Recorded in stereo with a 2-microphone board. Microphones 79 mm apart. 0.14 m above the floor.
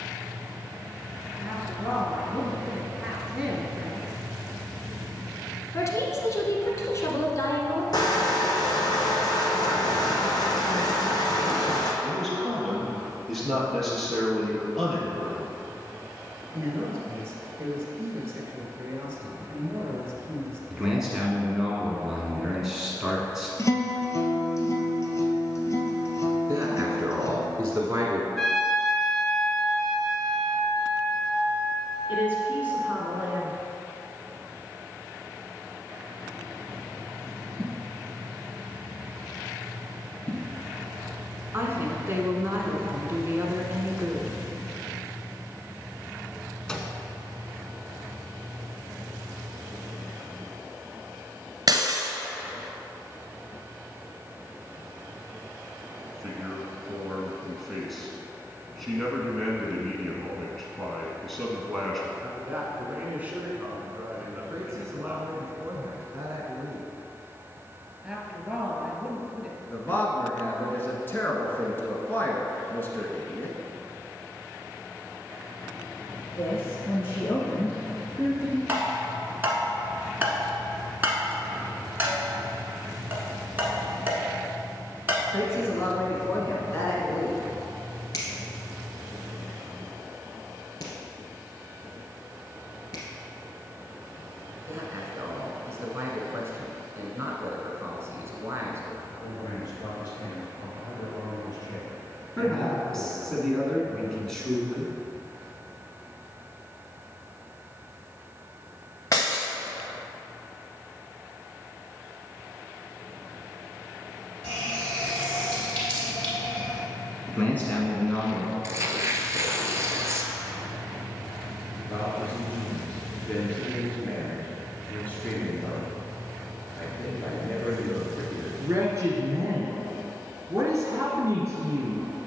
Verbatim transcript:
After all, I wouldn't think half him thinks. Her team said you'd be put to the trouble of dying normally. The most common is not necessarily uninvited. In another case, there was eager sexual curiosity and more or less painless killing. Glance down your binocular binometer and start. That, after all, is the vibrant. It is peace upon the land. I think they will neither of them do the other any good. Figure, form, and face. She never demanded immediate homage by the sudden flash. After that, the rain is sure to come, driving the Grace's elaborate format. That I believe. After all, I wouldn't put it. The Wagner habit is a terrible thing to acquire, Mister Idiot. This, when she opened, proved to be. Grace's elaborate format. That I believe. That, after all, is the wider question, and not whether the policy is wise or not. Wolverine struck his hand on either arm of his chair. Perhaps, said the other, winking shrewdly. Glance down your binocular. Doctors and genius, density and marriage, you're extremely low. I think I never knew a prettier. Wretched men, what is happening to you?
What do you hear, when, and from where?
1.4 s a woman speaking: 10° right (ahead or behind), 1.8 m
5.7 s a woman speaking: 40° left (ahead or behind), 1.3 m
7.9 s crushing: 60° left (ahead or behind), 1.5 m
12.0 s a man speaking: 5° left (ahead or behind), 3 m
16.5 s a man speaking: 30° right (ahead or behind), 1.7 m
20.7 s a man speaking: 5° right (ahead or behind), 1.4 m
23.6 s a guitar: 40° left (ahead or behind), 1.0 m
26.5 s a man speaking: 30° right (ahead or behind), 1.1 m
28.4 s a trumpet: 5° left (ahead or behind), 1.1 m
32.1 s a woman speaking: 25° right (ahead or behind), 1.6 m
37.6 s a whoosh: 10° left (ahead or behind), 1.4 m
41.5 s a woman speaking: 30° right (ahead or behind), 1.2 m
46.7 s a microwave: 10° left (ahead or behind), 0.9 m
51.7 s breaking glass: 55° right (ahead or behind), 1.1 m
56.0 s a man speaking: centre (ahead or behind), 1.2 m
62.2 s a man speaking: 20° right (ahead or behind), 1.4 m
64.5 s a woman speaking: 30° right (ahead or behind), 1.8 m
68.0 s a woman speaking: 5° right (ahead or behind), 1.9 m
69.7 s a man speaking: 25° left (ahead or behind), 1.3 m
76.3 s a woman speaking: 35° left (ahead or behind), 2.0 m
78.7 s tapping: 25° right (ahead or behind), 1.4 m
85.3 s a woman speaking: 35° left (ahead or behind), 1.8 m
88.1 s a finger snap: 55° left (ahead or behind), 2.5 m
94.7 s a man speaking: 35° right (ahead or behind), 1.3 m
99.2 s a man speaking: 45° left (ahead or behind), 2.5 m
102.4 s a man speaking: 5° left (ahead or behind), 1.8 m
109.1 s breaking glass: 45° left (ahead or behind), 2.5 m
114.4 s a running tap: 15° left (ahead or behind), 3 m
117.3 s a man speaking: 20° left (ahead or behind), 1.1 m
118.6 s tearing paper: 35° right (ahead or behind), 0.9 m
121.9 s a man speaking: 25° left (ahead or behind), 2.5 m
128.6 s a man speaking: 35° right (ahead or behind), 2.5 m